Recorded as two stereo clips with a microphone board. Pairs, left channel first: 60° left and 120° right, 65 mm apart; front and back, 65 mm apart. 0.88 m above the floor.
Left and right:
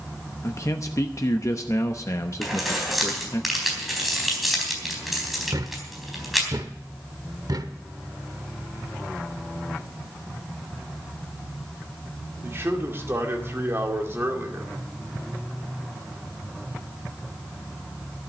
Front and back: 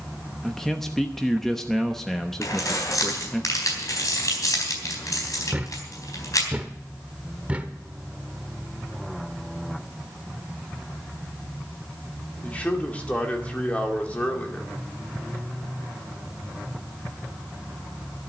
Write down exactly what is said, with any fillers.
I can't speak to you just now, Sam. Says Mister Quick. He should have started three hours earlier.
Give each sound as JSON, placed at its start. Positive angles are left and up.
{"t": 0.4, "sound": "a man speaking", "azimuth_deg": 85, "distance_m": 0.9}
{"t": 2.4, "sound": "keys jangling", "azimuth_deg": -35, "distance_m": 4.0}
{"t": 5.5, "sound": "a thud", "azimuth_deg": -110, "distance_m": 1.1}
{"t": 12.4, "sound": "a man speaking", "azimuth_deg": -70, "distance_m": 2.5}